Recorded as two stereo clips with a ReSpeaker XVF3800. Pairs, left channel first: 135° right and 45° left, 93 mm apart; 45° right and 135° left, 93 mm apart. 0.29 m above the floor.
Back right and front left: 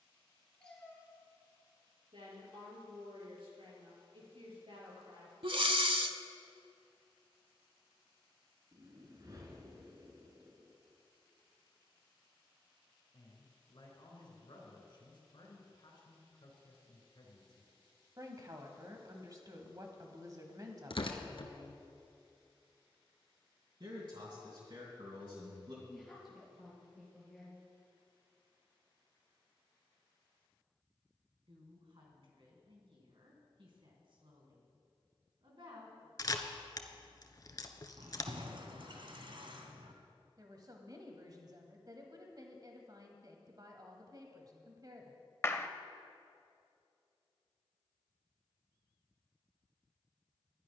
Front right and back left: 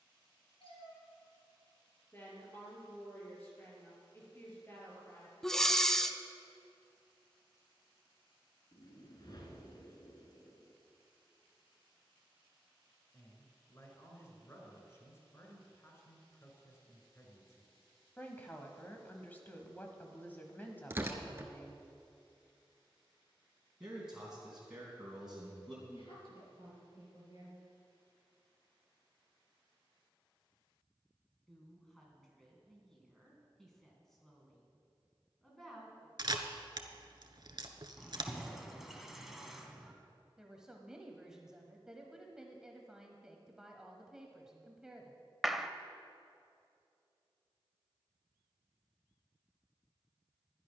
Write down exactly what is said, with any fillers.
Then an armed warrior sprang up, a fierce battle cry filled And, like all his brother Russians, Vern was passionate protest against pregnancy. Frank, however, understood what a blizzard meant out there in Maine. Harry tossed his fair curls and looked. We have to get proper people here. Two hundred a year, he said slowly. About. There were so many versions of it that it would have been an edifying thing to buy all the papers and compare them.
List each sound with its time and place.
0.6 s a cat meowing: 55° right, 3.5 m
2.1 s a woman speaking: 20° left, 4.5 m
5.4 s breathing: 40° left, 0.6 m
8.7 s a whoosh: straight ahead, 2.0 m
13.1 s a man speaking: 105° right, 3 m
18.2 s a woman speaking: 20° left, 1.7 m
20.9 s tearing paper: 160° right, 1.2 m
23.8 s a man speaking: 55° left, 3 m
25.9 s a woman speaking: 45° right, 5 m
31.5 s a woman speaking: 40° left, 3.5 m
36.2 s a camera shutter: 175° left, 0.9 m
38.0 s keys jangling: 50° left, 1.4 m
40.4 s a woman speaking: 55° left, 1.3 m
45.4 s a clap: 135° right, 0.7 m